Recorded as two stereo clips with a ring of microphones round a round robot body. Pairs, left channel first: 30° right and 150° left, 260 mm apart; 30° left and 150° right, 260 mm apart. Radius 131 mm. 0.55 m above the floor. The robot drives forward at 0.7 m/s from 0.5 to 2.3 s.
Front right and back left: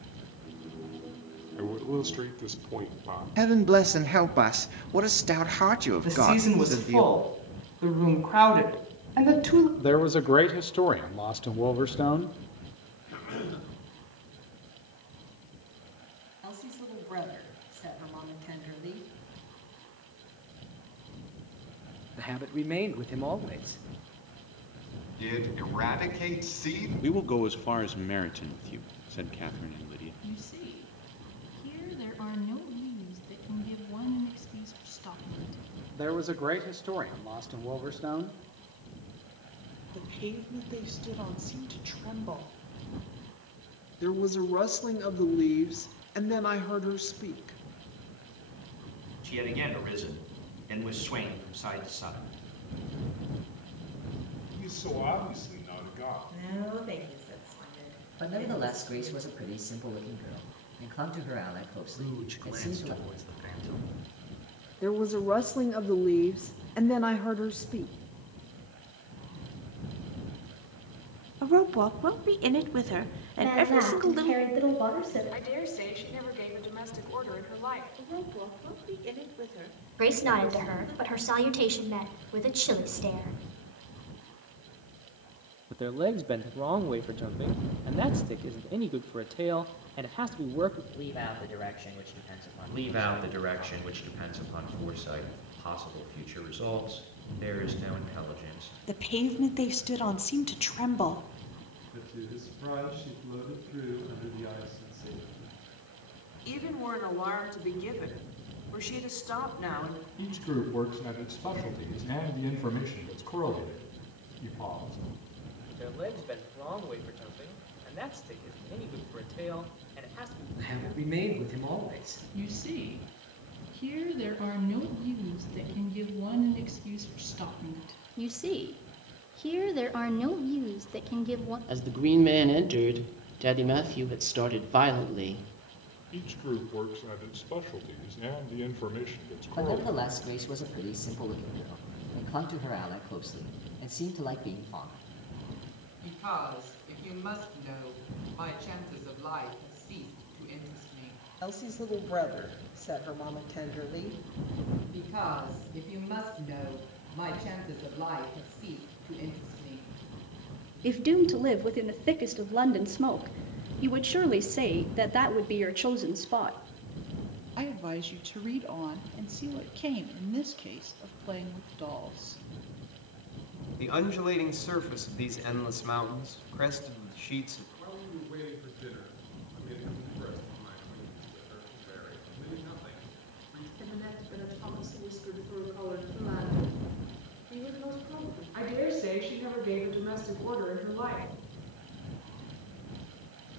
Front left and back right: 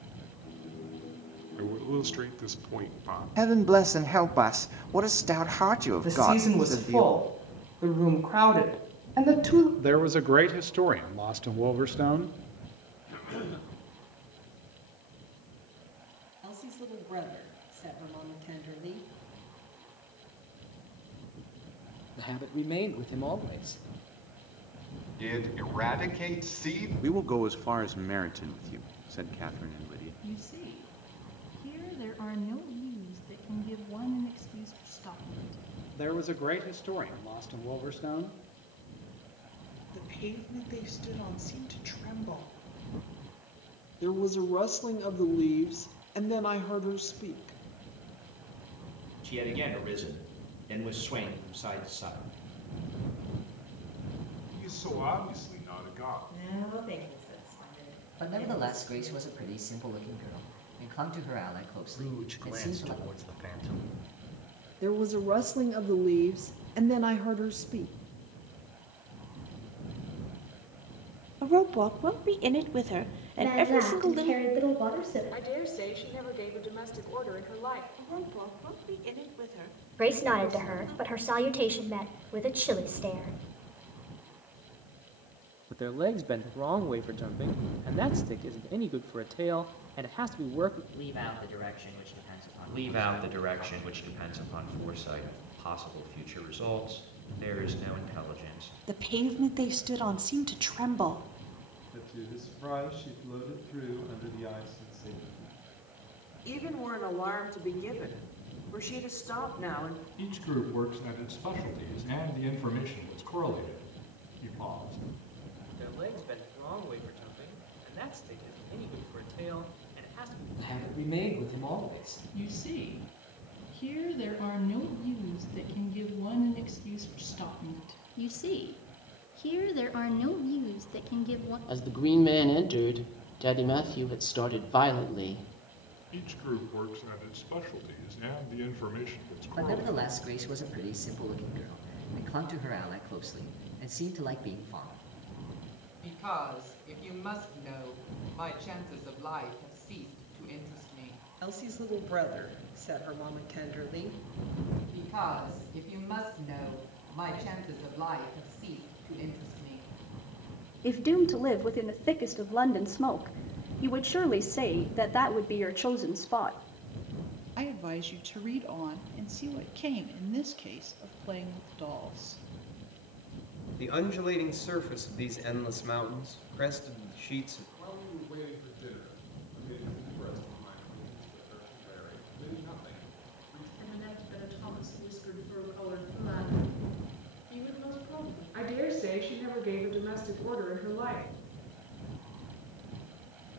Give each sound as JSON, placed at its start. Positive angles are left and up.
{"t": 1.6, "sound": "a man speaking", "azimuth_deg": -120, "distance_m": 1.0}
{"t": 3.4, "sound": "a man speaking", "azimuth_deg": 135, "distance_m": 0.8}
{"t": 6.0, "sound": "a woman speaking", "azimuth_deg": 135, "distance_m": 3.5}
{"t": 9.8, "sound": "a man speaking", "azimuth_deg": -95, "distance_m": 1.0}
{"t": 13.1, "sound": "a cough", "azimuth_deg": 0, "distance_m": 3.5}
{"t": 16.4, "sound": "a woman speaking", "azimuth_deg": 145, "distance_m": 4.0}
{"t": 22.2, "sound": "a man speaking", "azimuth_deg": 75, "distance_m": 0.9}
{"t": 25.2, "sound": "a man speaking", "azimuth_deg": -55, "distance_m": 4.0}
{"t": 27.0, "sound": "a man speaking", "azimuth_deg": -80, "distance_m": 0.8}
{"t": 30.2, "sound": "a woman speaking", "azimuth_deg": -50, "distance_m": 4.0}
{"t": 35.9, "sound": "a man speaking", "azimuth_deg": 80, "distance_m": 1.4}
{"t": 39.9, "sound": "a woman speaking", "azimuth_deg": 80, "distance_m": 2.5}
{"t": 44.0, "sound": "a woman speaking", "azimuth_deg": -20, "distance_m": 1.2}
{"t": 49.2, "sound": "a man speaking", "azimuth_deg": 140, "distance_m": 4.5}
{"t": 54.6, "sound": "a man speaking", "azimuth_deg": 30, "distance_m": 4.0}
{"t": 56.3, "sound": "a woman speaking", "azimuth_deg": 95, "distance_m": 7.0}
{"t": 58.2, "sound": "a man speaking", "azimuth_deg": -165, "distance_m": 3.0}
{"t": 61.9, "sound": "a man speaking", "azimuth_deg": 120, "distance_m": 3.0}
{"t": 64.8, "sound": "a woman speaking", "azimuth_deg": -110, "distance_m": 0.8}
{"t": 71.4, "sound": "a woman speaking", "azimuth_deg": 150, "distance_m": 0.9}
{"t": 73.4, "sound": "a woman speaking", "azimuth_deg": 155, "distance_m": 2.5}
{"t": 75.3, "sound": "a woman speaking", "azimuth_deg": -45, "distance_m": 4.5}
{"t": 78.0, "sound": "a woman speaking", "azimuth_deg": -160, "distance_m": 2.5}
{"t": 80.0, "sound": "a woman speaking", "azimuth_deg": 125, "distance_m": 1.8}
{"t": 85.7, "sound": "a man speaking", "azimuth_deg": 170, "distance_m": 0.6}
{"t": 90.9, "sound": "a man speaking", "azimuth_deg": 40, "distance_m": 3.0}
{"t": 92.7, "sound": "a man speaking", "azimuth_deg": -170, "distance_m": 2.0}
{"t": 98.9, "sound": "a woman speaking", "azimuth_deg": -85, "distance_m": 1.2}
{"t": 101.9, "sound": "a man speaking", "azimuth_deg": 120, "distance_m": 3.0}
{"t": 106.5, "sound": "a woman speaking", "azimuth_deg": -50, "distance_m": 4.0}
{"t": 110.2, "sound": "a man speaking", "azimuth_deg": 45, "distance_m": 4.0}
{"t": 115.7, "sound": "a man speaking", "azimuth_deg": -120, "distance_m": 3.0}
{"t": 120.6, "sound": "a man speaking", "azimuth_deg": 100, "distance_m": 4.0}
{"t": 122.3, "sound": "a woman speaking", "azimuth_deg": 90, "distance_m": 4.0}
{"t": 128.2, "sound": "a woman speaking", "azimuth_deg": 60, "distance_m": 1.1}
{"t": 131.7, "sound": "a woman speaking", "azimuth_deg": 100, "distance_m": 1.4}
{"t": 136.1, "sound": "a man speaking", "azimuth_deg": 35, "distance_m": 2.0}
{"t": 139.6, "sound": "a man speaking", "azimuth_deg": -100, "distance_m": 3.5}
{"t": 146.0, "sound": "a woman speaking", "azimuth_deg": 120, "distance_m": 6.0}
{"t": 151.4, "sound": "a woman speaking", "azimuth_deg": -105, "distance_m": 3.0}
{"t": 154.9, "sound": "a woman speaking", "azimuth_deg": -150, "distance_m": 4.0}
{"t": 160.8, "sound": "a woman speaking", "azimuth_deg": 105, "distance_m": 1.2}
{"t": 167.6, "sound": "a woman speaking", "azimuth_deg": -175, "distance_m": 1.1}
{"t": 173.8, "sound": "a man speaking", "azimuth_deg": -20, "distance_m": 2.0}
{"t": 177.8, "sound": "a man speaking", "azimuth_deg": 105, "distance_m": 7.0}
{"t": 183.8, "sound": "a woman speaking", "azimuth_deg": 75, "distance_m": 7.5}
{"t": 188.5, "sound": "a woman speaking", "azimuth_deg": 160, "distance_m": 5.5}